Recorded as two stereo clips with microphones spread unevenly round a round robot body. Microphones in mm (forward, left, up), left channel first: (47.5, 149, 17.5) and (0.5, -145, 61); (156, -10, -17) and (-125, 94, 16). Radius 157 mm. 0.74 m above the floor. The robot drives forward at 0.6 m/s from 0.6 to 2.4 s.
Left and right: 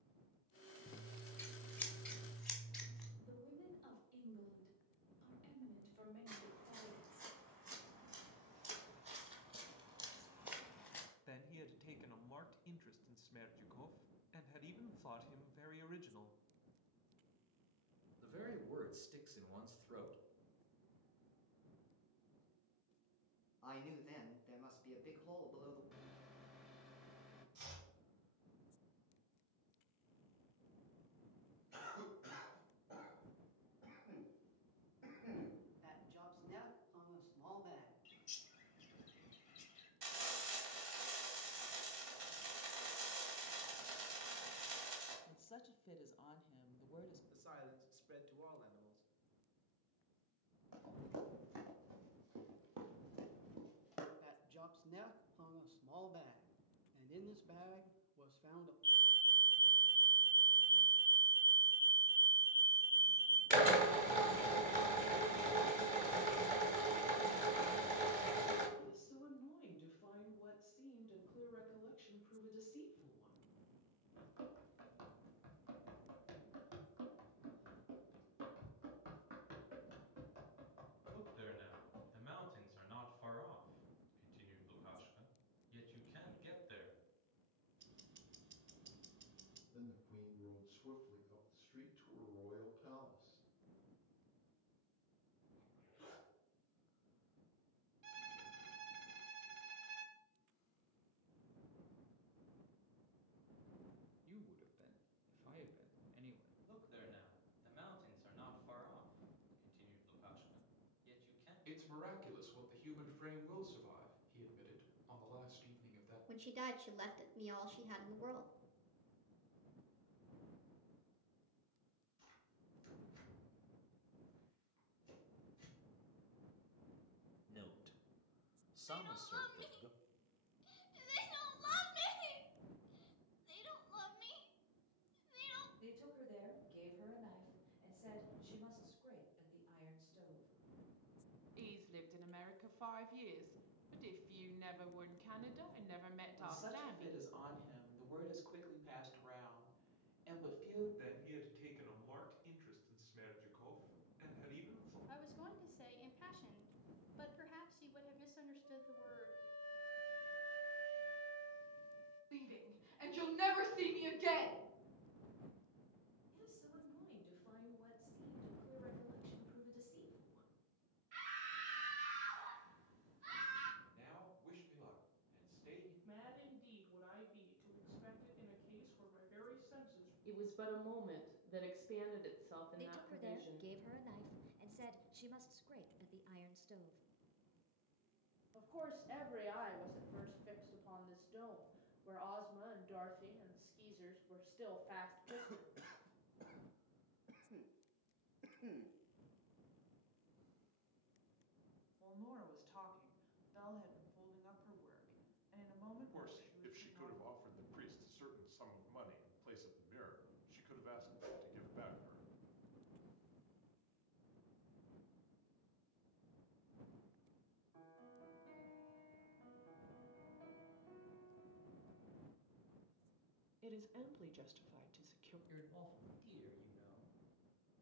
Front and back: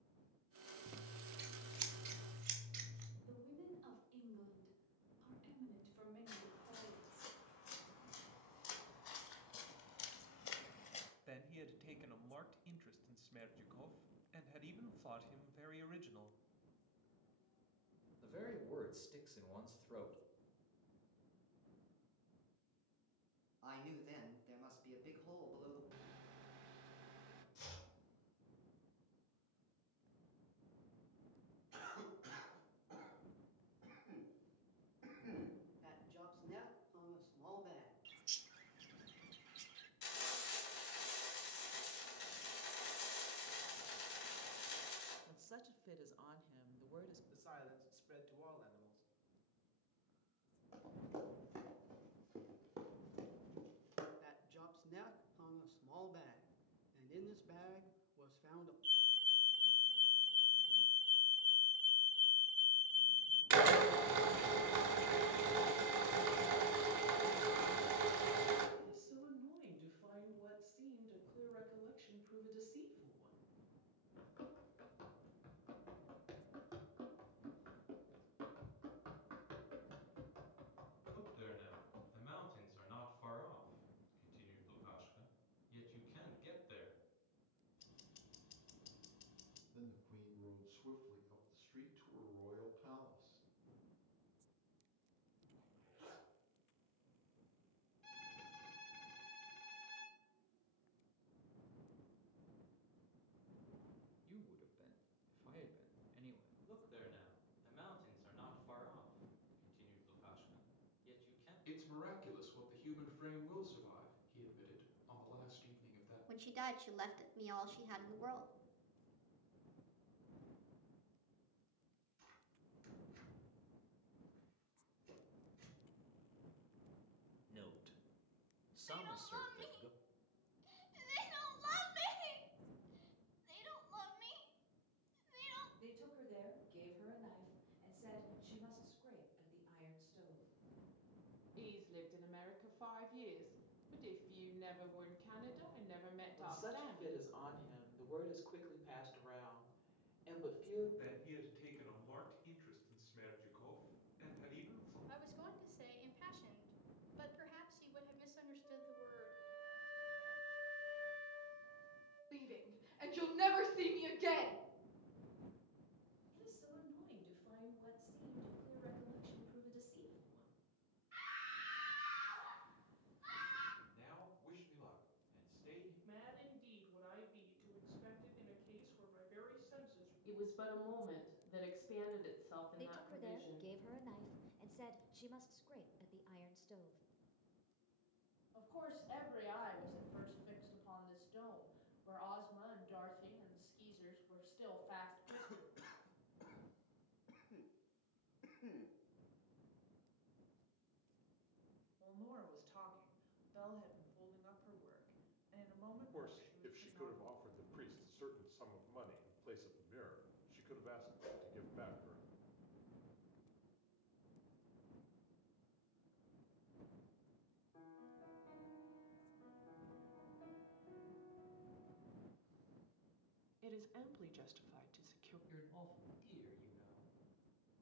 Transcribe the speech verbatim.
The women of England are eminent for many qualities. Then he had taken a marked interest in Smerdjakov, and had even thought him very original. The very word sticks in one's throat. I knew then there must be a big hole below the... That drops net on a small bag. When such a fit is on him, the word is... The silence spread to all animals. That Job's net hung a small bag, and in this bag was found a... It is so annoying to find what seemed a clear recollection prove a deceitful one. Look there now, the mountains are not far off, continued Lukashka, yet you can't get there. Then the queen rode swiftly up the street to her royal palace. You would have been, if I had been, anyway. Look there now, the mountains are not far off, continued Lukashka, yet you can't... It's miraculous what the human frame will survive, he admitted, on the last evening of that... When she died, she left me all she had in the world. Note. Some assert that... Go they don't love me! They don't love me! They don't... They took her there, gave her a knife, and said she must scrape at the iron stove. He's lived in America five years, but if you never were in Canada and never met When such a fit is on him, the word is quickly passed around, and but few... Then he had taken a marked interest in Smerdjakov, and had even thought... I was going to say impassioned, but perhaps he would have misunderstood the word. Leaving, and you'll never see me again! It is so annoying to find what seemed a clear recollection prove a deceitful one. Now, wish me luck, and stay... Mad indeed would I be to expect it in a case where my very senses... It was but a moment that expanded itself in they that provision. They took her there, gave her a knife, and said she must scrape at the iron stove. Of course, every eye was at first fixed upon this dome, where Ozma and Dorothy and the Skeezers were still fast prisoners. While Nora was talking, Belle had been folding up her work, and in a moment... Of course, if she could have offered the priest a certain sum of money in place of the mirror, she could have asked him to give back her. It is amply justified to secure... You're an awful dear, you know.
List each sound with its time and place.
0.9 s scissors: 90° left, 1.0 m; by 3.1 s 160° left, 1.3 m
3.2 s a woman speaking: 165° right, 3 m
6.3 s footsteps: 35° right, 3 m; by 11.1 s straight ahead, 0.7 m
11.3 s a man speaking: 105° left, 0.5 m
18.2 s a man speaking: 100° right, 1.2 m
23.6 s a man speaking: 160° left, 1.5 m
25.9 s a microwave: 170° left, 0.6 m
27.6 s chopping: 80° right, 3 m
31.7 s a cough: 165° right, 3 m
35.8 s a man speaking: 135° right, 2 m
38.0 s a bird: 155° left, 0.5 m
40.0 s frying: 80° right, 3 m
45.3 s a woman speaking: 135° left, 0.5 m
47.3 s a man speaking: 155° right, 1.0 m
50.7 s running footsteps: 130° right, 3 m; by 54.1 s 170° left, 0.9 m
54.2 s a man speaking: 170° right, 0.6 m
58.8 s a fire alarm: 175° right, 2 m
63.5 s a drill: 165° right, 0.9 m
68.8 s a woman speaking: 150° left, 3.5 m
74.2 s running footsteps: 80° right, 2 m; by 82.1 s 175° right, 3.5 m
81.1 s a man speaking: 45° right, 4 m
87.8 s ticking: 40° right, 0.8 m
89.7 s a man speaking: 155° left, 2.5 m
95.6 s a zipper: 165° left, 4 m
98.0 s a violin: 110° right, 0.9 m
104.3 s a man speaking: 150° right, 0.7 m
106.7 s a man speaking: 110° right, 2.5 m
111.7 s a woman speaking: 65° right, 3 m
116.3 s a woman speaking: 170° right, 0.8 m
122.2 s tearing paper: 175° right, 3 m
127.5 s a man speaking: straight behind, 0.7 m
128.9 s crying: 75° left, 0.7 m
135.8 s a woman speaking: 175° right, 3.5 m
141.6 s a woman speaking: 120° right, 0.8 m
146.4 s a woman speaking: 110° right, 2.5 m
151.0 s a man speaking: 75° right, 2.5 m
155.1 s a woman speaking: 165° left, 1.2 m
158.6 s a flute: 115° right, 0.7 m
162.3 s a shout: 135° right, 2 m
166.3 s a woman speaking: 175° left, 3.5 m
171.1 s a scream: 115° right, 1.7 m
173.8 s a man speaking: 70° right, 3 m
176.0 s a woman speaking: 170° left, 1.7 m
180.2 s a woman speaking: 40° right, 0.9 m
182.8 s a woman speaking: 90° right, 0.6 m
188.5 s a woman speaking: 25° right, 2.5 m
195.3 s a cough: 35° right, 0.6 m
202.0 s a woman speaking: 165° left, 1.6 m
206.1 s a man speaking: 125° right, 1.2 m
211.2 s a whoosh: 45° right, 3.5 m
217.7 s a piano: 100° right, 2.5 m
223.6 s a woman speaking: 170° right, 0.6 m
225.5 s a man speaking: 45° right, 2 m